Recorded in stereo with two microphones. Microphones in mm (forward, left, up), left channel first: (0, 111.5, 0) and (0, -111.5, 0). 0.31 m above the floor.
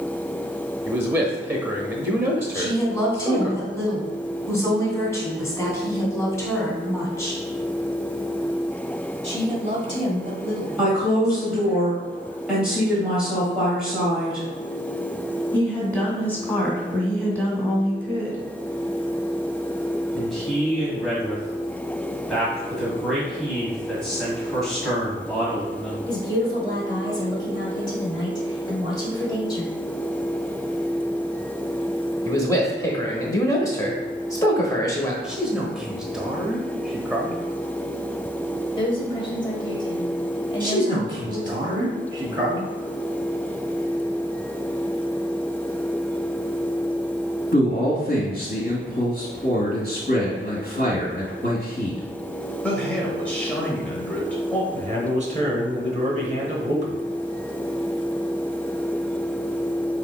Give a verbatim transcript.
He was with Pickering, and you noticed her. She had loved him but little, whose only virtue was that he had loved her much. She had loved him but little. I closed the door and seated myself by her side. He had done his part, for he had done all he could. And he and Redruth backed with a great heave that sent her stern bodily numb. His beautiful black eyes are looking out into the night and watching for danger. He was with Pickering, and you noticed her. Spoke of her as she went. She's no king's daughter, she cried. Those impressions are dear to him. And she's no king's daughter, she cried. Through all things the impulse poured and spread like fire at white heat. Her hair was shining under it. Oh, the handle was turned and the door began to open.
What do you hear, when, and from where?
0.8 s a man speaking: 10° right (ahead or behind), 0.9 m
2.5 s a woman speaking: 10° left (ahead or behind), 2 m
9.2 s a woman speaking: 30° right (ahead or behind), 1.4 m
10.8 s a woman speaking: 5° right (ahead or behind), 1.4 m
15.5 s a woman speaking: 10° left (ahead or behind), 2.0 m
20.1 s a man speaking: centre (ahead or behind), 1.7 m
26.1 s a woman speaking: 15° left (ahead or behind), 2.0 m
32.2 s a man speaking: 15° left (ahead or behind), 1.1 m
35.2 s a man speaking: 5° right (ahead or behind), 1.2 m
38.8 s a woman speaking: 20° left (ahead or behind), 1.6 m
40.6 s a man speaking: 20° right (ahead or behind), 1.9 m
47.5 s a man speaking: 45° left (ahead or behind), 2 m
52.6 s a man speaking: 5° left (ahead or behind), 1.0 m
54.7 s a man speaking: 30° right (ahead or behind), 1.0 m